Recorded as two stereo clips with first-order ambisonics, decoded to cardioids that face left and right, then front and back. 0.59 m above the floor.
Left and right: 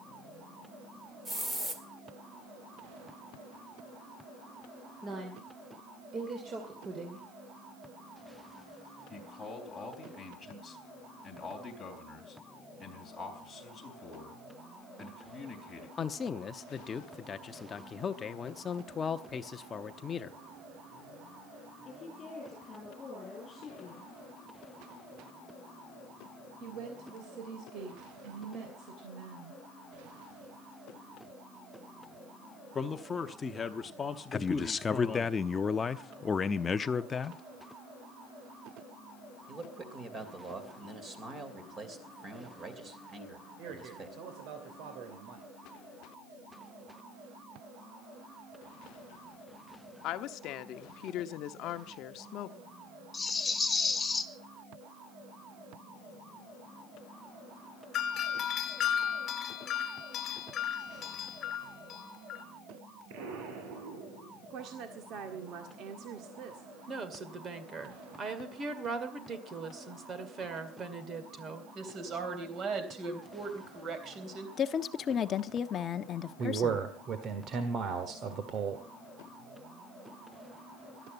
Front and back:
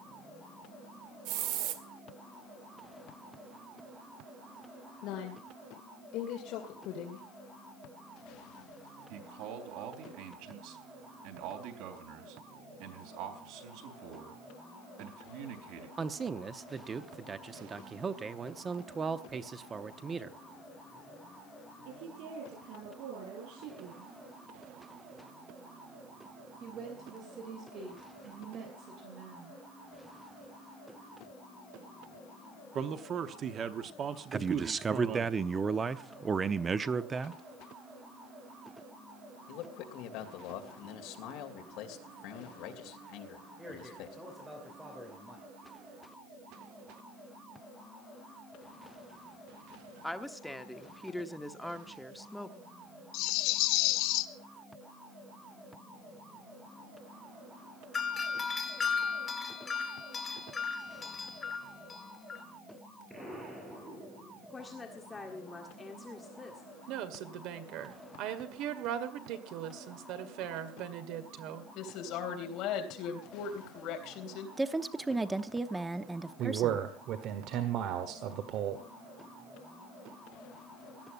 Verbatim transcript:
nine. English chocolate pudding. He called all the ancients and all the governors and his officers of war and communicated. On seeing this, the Duke, the Duchess, and Don Quixote went some twelve paces forward to meet her. If you dare to come aboard, I will shoot you. He went to the city's gate and he met such a man. From the first, he had responsibility. Have you discovered that in your life, or any measure of that? He looked quickly about the loft, and then a smile replaced the frown of righteous anger on his face. Tell us about your father and Mike. I was standing, Peter's in his armchair, smoking. The question that society must answer is this. No, said the banker. I have appeared rather ridiculous since that affair of Benedetto. This has already led to important corrections in... Difference between identity of man and of person. We were within ten miles of the pole.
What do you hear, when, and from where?
1.2 s a hiss: 170° right, 1.9 m
5.0 s a woman speaking: 25° right, 2.5 m
9.1 s a man speaking: 170° left, 3.5 m
16.0 s a man speaking: 130° left, 0.8 m
21.9 s a woman speaking: 155° left, 6.5 m
26.6 s a woman speaking: 130° right, 3 m
32.8 s a man speaking: 145° left, 1.1 m
34.3 s a man speaking: 130° left, 0.6 m
39.5 s a man speaking: 25° right, 3 m
43.6 s a man speaking: 95° right, 3 m
50.0 s a woman speaking: 85° left, 0.9 m
53.1 s a rattle: 10° left, 1.4 m
57.9 s a doorbell: 60° left, 1.7 m
63.1 s an explosion: 100° right, 4.5 m
64.4 s a woman speaking: 70° right, 1.7 m
66.9 s a woman speaking: 155° right, 1.9 m
71.8 s a woman speaking: 35° right, 3.5 m
74.6 s a woman speaking: 105° left, 0.8 m
76.4 s a man speaking: 145° right, 1.4 m